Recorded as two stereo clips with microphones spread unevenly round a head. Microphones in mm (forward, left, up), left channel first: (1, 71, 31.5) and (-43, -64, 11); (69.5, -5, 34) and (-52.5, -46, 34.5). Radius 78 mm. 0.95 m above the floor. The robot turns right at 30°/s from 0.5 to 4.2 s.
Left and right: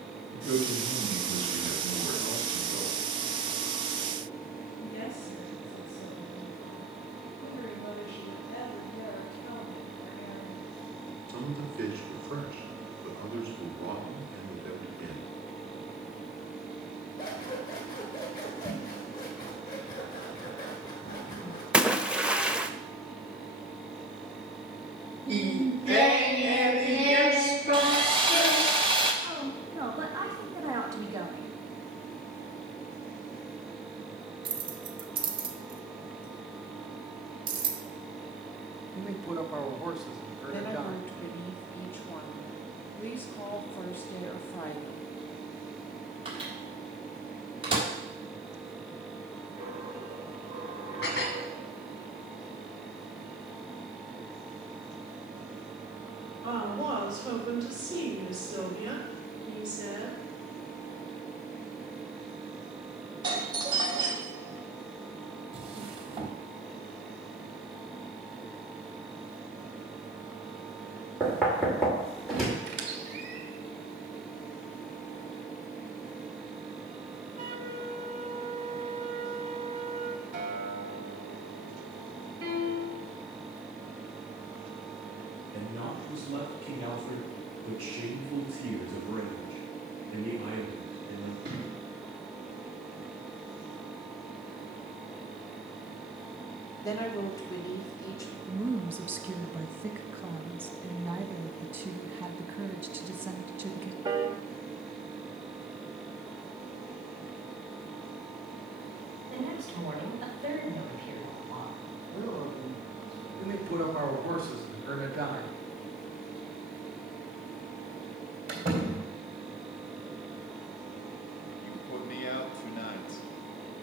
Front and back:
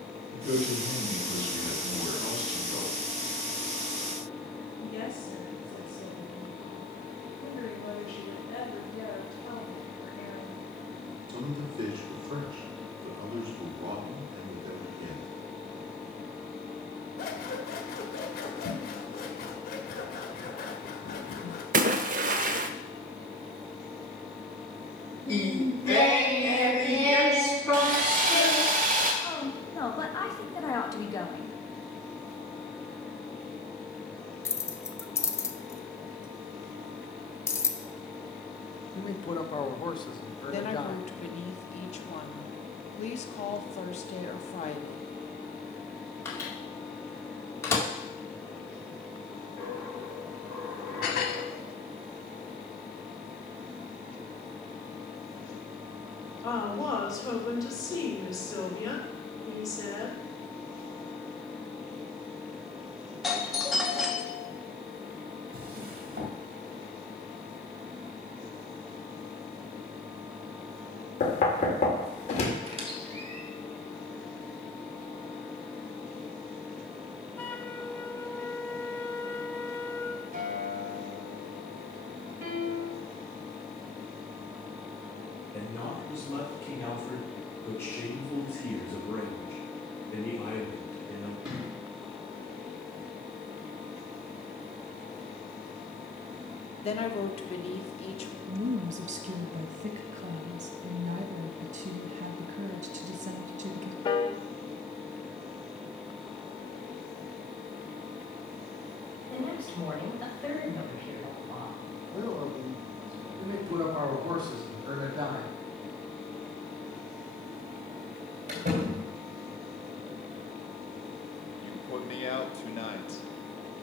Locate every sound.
0.3 s a man speaking: 135° right, 5.5 m; by 2.9 s 65° right, 5.5 m
4.8 s a woman speaking: 30° left, 1.6 m
11.3 s a man speaking: 110° right, 3 m
17.2 s scissors: 10° left, 1.4 m
21.7 s a splash: 170° left, 0.5 m
25.3 s singing: 50° right, 5 m
27.7 s sawing: 160° right, 1.1 m
29.2 s a woman speaking: 45° right, 1.4 m
34.5 s keys jangling: 50° right, 0.7 m
39.0 s a man speaking: 30° right, 1.0 m
40.5 s a woman speaking: 10° right, 1.0 m
46.2 s a microwave: 50° right, 1.9 m
49.6 s a dropped coin: 50° right, 5 m
51.0 s dishes clattering: 45° left, 1.4 m
56.4 s a woman speaking: 45° right, 2.5 m
63.2 s a doorbell: 75° right, 1.4 m
65.5 s a drawer: 160° right, 1.4 m
71.2 s knocking: 15° right, 1.8 m
72.7 s a squeak: 115° right, 1.4 m
77.4 s a flute: 55° right, 0.8 m
80.3 s a guitar: 140° right, 1.9 m
82.4 s a piano: 85° right, 3.5 m
85.5 s a man speaking: 50° right, 4 m
91.5 s an explosion: 75° right, 5.5 m
96.8 s a woman speaking: 5° left, 1.3 m
98.5 s a woman speaking: straight behind, 1.0 m
104.0 s a piano: 40° right, 0.6 m
109.3 s a woman speaking: 60° right, 5 m
112.1 s a woman speaking: 85° right, 5 m
113.4 s a man speaking: 105° right, 2.5 m
118.5 s a door slam: 130° right, 2.5 m
121.6 s a man speaking: 50° left, 0.9 m